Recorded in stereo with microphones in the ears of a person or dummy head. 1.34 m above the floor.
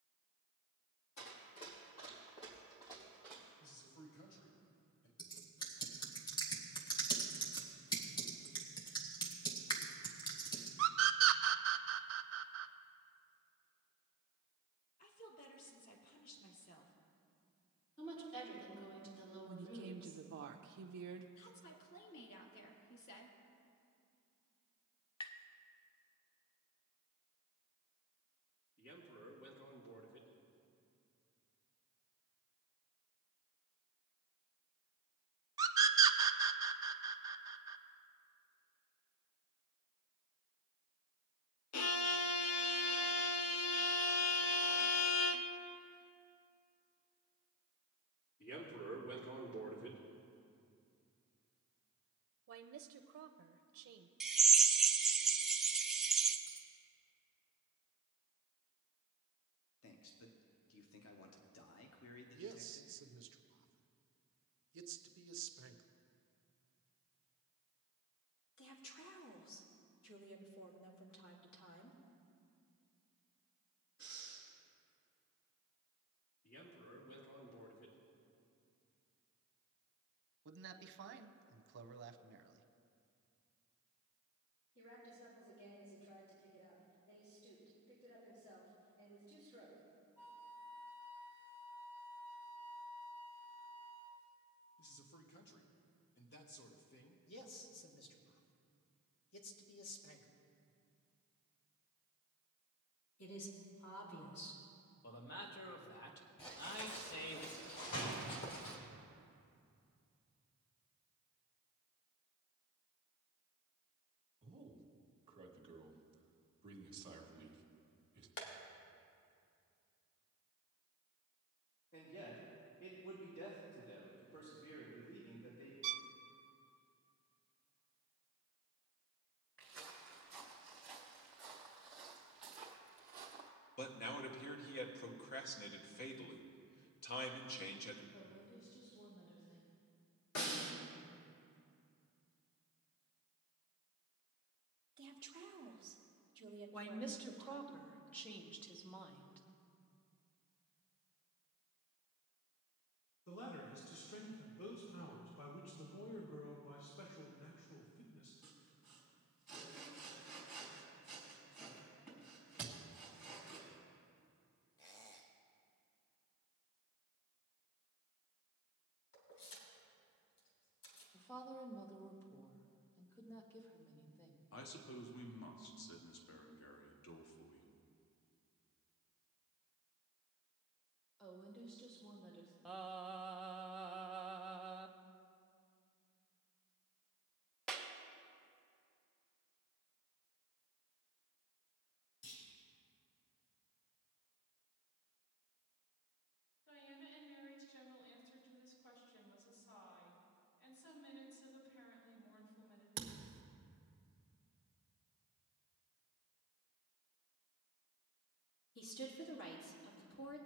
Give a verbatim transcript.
I feel better since I punished myself. So much better than going to the lower rooms. When he came to the bar, he veered. That's my playmate out there, he said. The Emperor went on board of it. The Emperor went on board of it. Why, Mister Cropper changed. Thanks, but do you think I want to die? Queried the detective. Yes, said Mister Cropper. It's to be a Spangler. They have trowels, Julia informed them from time to time. The Emperor went on board of it. Wouldn't that be fine? And Clover laughed merrily. He racked his knuckles again as he tried to pick it up. Then he stooped, picked it up himself, and with two strokes. This is a free country, and that sort of thing. Yes, said Mister Cropper. It's to be a Spangler. It is obvious. For the matter of that, I say this. Oh, cried the girl, breathing a sigh of relief. It... And yet, it would be death to them to persevere in believing that they... But now it appeared he had procrastinated fatally. Time and change had... Oh, there's just one other thing. They have trowels, Juliet. Why, Mister Cropper changed his mind. The latter is to strengthen those powers by which the boy or girl, by special natural fitness, father and mother were poor, and could not give her many things. I suppose we must, said Miss Berengaria dolefully. Oh, and there's just one other thing. Uh... Diana and Mary's general answer to this question was a sigh, and some minutes of apparently mournful meditation. He stood for the rights of the poor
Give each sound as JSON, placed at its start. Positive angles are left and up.
{"t": 1.2, "sound": "running footsteps", "side_deg": 60, "distance_m": 3.5}
{"t": 3.6, "sound": "a man speaking", "side_deg": 80, "distance_m": 4.5}
{"t": 5.2, "sound": "typing on a keyboard", "side_deg": 20, "distance_m": 0.7}
{"t": 10.8, "sound": "a scream", "side_deg": -75, "distance_m": 0.7}
{"t": 15.0, "sound": "a woman speaking", "side_deg": 50, "distance_m": 2.5}
{"t": 18.0, "sound": "a woman speaking", "side_deg": 30, "distance_m": 4.5}
{"t": 19.5, "sound": "a woman speaking", "side_deg": -65, "distance_m": 0.6}
{"t": 21.4, "sound": "a woman speaking", "side_deg": 50, "distance_m": 2.0}
{"t": 25.2, "sound": "tapping", "side_deg": 25, "distance_m": 0.6}
{"t": 28.8, "sound": "a man speaking", "side_deg": 60, "distance_m": 2.5}
{"t": 35.6, "sound": "a scream", "side_deg": -15, "distance_m": 0.6}
{"t": 41.7, "sound": "a violin", "side_deg": 90, "distance_m": 0.7}
{"t": 48.4, "sound": "a man speaking", "side_deg": 55, "distance_m": 3.5}
{"t": 52.5, "sound": "a woman speaking", "side_deg": -65, "distance_m": 0.6}
{"t": 54.2, "sound": "a drill", "side_deg": -5, "distance_m": 0.5}
{"t": 56.5, "sound": "a dropped coin", "side_deg": 20, "distance_m": 0.9}
{"t": 59.8, "sound": "a man speaking", "side_deg": 80, "distance_m": 0.9}
{"t": 62.3, "sound": "a man speaking", "side_deg": -65, "distance_m": 0.8}
{"t": 68.6, "sound": "a woman speaking", "side_deg": 70, "distance_m": 2.0}
{"t": 74.0, "sound": "breathing", "side_deg": 25, "distance_m": 3.5}
{"t": 76.4, "sound": "a man speaking", "side_deg": 80, "distance_m": 3.0}
{"t": 80.5, "sound": "a man speaking", "side_deg": -60, "distance_m": 0.7}
{"t": 84.8, "sound": "a woman speaking", "side_deg": 45, "distance_m": 2.5}
{"t": 90.2, "sound": "a flute", "side_deg": -10, "distance_m": 1.5}
{"t": 94.8, "sound": "a man speaking", "side_deg": 50, "distance_m": 1.3}
{"t": 97.3, "sound": "a man speaking", "side_deg": 70, "distance_m": 1.7}
{"t": 103.2, "sound": "a woman speaking", "side_deg": 80, "distance_m": 3.0}
{"t": 105.0, "sound": "a man speaking", "side_deg": 50, "distance_m": 1.4}
{"t": 106.4, "sound": "running footsteps", "side_deg": 25, "distance_m": 1.5}
{"t": 107.8, "sound": "a door slam", "side_deg": 80, "distance_m": 4.0}
{"t": 114.4, "sound": "a man speaking", "side_deg": -30, "distance_m": 1.7}
{"t": 118.4, "sound": "tapping", "side_deg": 65, "distance_m": 1.9}
{"t": 121.9, "sound": "a man speaking", "side_deg": 45, "distance_m": 2.0}
{"t": 125.8, "sound": "a violin", "side_deg": -40, "distance_m": 0.6}
{"t": 129.6, "sound": "footsteps", "side_deg": 10, "distance_m": 4.5}
{"t": 133.8, "sound": "a man speaking", "side_deg": 45, "distance_m": 1.2}
{"t": 138.1, "sound": "a woman speaking", "side_deg": 75, "distance_m": 2.5}
{"t": 140.3, "sound": "a snare drum", "side_deg": 70, "distance_m": 2.5}
{"t": 145.0, "sound": "a woman speaking", "side_deg": -25, "distance_m": 1.3}
{"t": 146.7, "sound": "a woman speaking", "side_deg": 10, "distance_m": 1.1}
{"t": 153.3, "sound": "a man speaking", "side_deg": 80, "distance_m": 1.9}
{"t": 158.4, "sound": "sawing", "side_deg": 10, "distance_m": 4.0}
{"t": 162.6, "sound": "a thud", "side_deg": -5, "distance_m": 1.4}
{"t": 164.8, "sound": "a squeak", "side_deg": 20, "distance_m": 0.9}
{"t": 169.1, "sound": "keys jangling", "side_deg": 65, "distance_m": 3.0}
{"t": 171.1, "sound": "a woman speaking", "side_deg": 15, "distance_m": 1.4}
{"t": 174.5, "sound": "a man speaking", "side_deg": 65, "distance_m": 0.9}
{"t": 181.2, "sound": "a woman speaking", "side_deg": 5, "distance_m": 1.0}
{"t": 182.7, "sound": "singing", "side_deg": 0, "distance_m": 0.6}
{"t": 187.7, "sound": "a clap", "side_deg": 5, "distance_m": 0.9}
{"t": 192.2, "sound": "a clunk", "side_deg": 70, "distance_m": 3.5}
{"t": 196.7, "sound": "a woman speaking", "side_deg": 80, "distance_m": 4.0}
{"t": 203.0, "sound": "a thud", "side_deg": -25, "distance_m": 0.9}
{"t": 208.8, "sound": "a woman speaking", "side_deg": 70, "distance_m": 3.0}